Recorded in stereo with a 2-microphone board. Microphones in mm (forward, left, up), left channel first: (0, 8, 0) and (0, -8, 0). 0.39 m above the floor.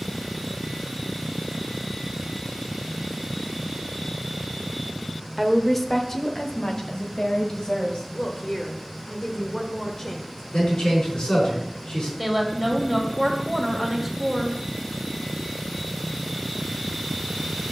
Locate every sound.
5.4 s a woman speaking: 5° right (ahead or behind), 0.9 m; by 8.0 s 65° left (ahead or behind), 1.9 m
8.1 s a woman speaking: 30° left (ahead or behind), 1.4 m
10.5 s a man speaking: 75° left (ahead or behind), 4.5 m
12.2 s a woman speaking: centre (ahead or behind), 1.8 m